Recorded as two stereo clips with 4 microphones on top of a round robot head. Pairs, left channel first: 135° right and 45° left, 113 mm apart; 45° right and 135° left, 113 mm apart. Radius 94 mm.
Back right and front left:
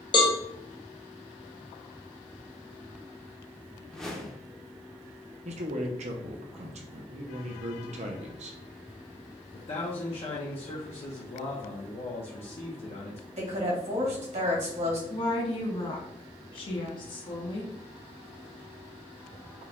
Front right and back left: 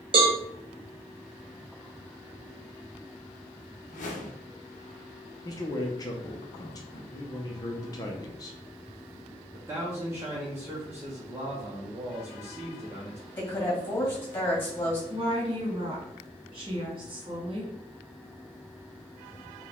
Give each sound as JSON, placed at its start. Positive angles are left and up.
{"t": 0.1, "sound": "a cowbell", "azimuth_deg": 180, "distance_m": 0.6}
{"t": 3.9, "sound": "a whoosh", "azimuth_deg": -50, "distance_m": 0.7}
{"t": 5.5, "sound": "a man speaking", "azimuth_deg": 15, "distance_m": 0.6}
{"t": 9.5, "sound": "a man speaking", "azimuth_deg": -160, "distance_m": 0.9}
{"t": 13.4, "sound": "a woman speaking", "azimuth_deg": 25, "distance_m": 1.9}
{"t": 15.1, "sound": "a woman speaking", "azimuth_deg": -175, "distance_m": 1.6}